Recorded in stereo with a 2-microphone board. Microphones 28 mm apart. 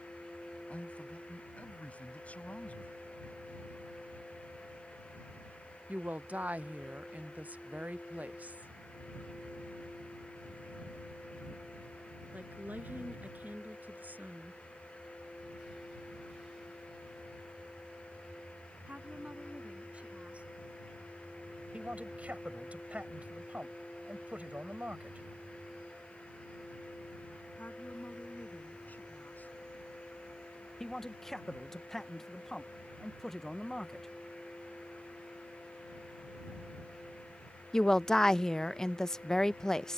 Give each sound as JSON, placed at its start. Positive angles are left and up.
{"t": 0.7, "sound": "a man speaking", "side_deg": 55}
{"t": 5.9, "sound": "a woman speaking", "side_deg": -65}
{"t": 12.3, "sound": "a woman speaking", "side_deg": -85}
{"t": 18.9, "sound": "a woman speaking", "side_deg": -50}
{"t": 21.7, "sound": "a man speaking", "side_deg": -55}
{"t": 27.6, "sound": "a woman speaking", "side_deg": 90}
{"t": 30.8, "sound": "a man speaking", "side_deg": 15}
{"t": 37.7, "sound": "a woman speaking", "side_deg": 20}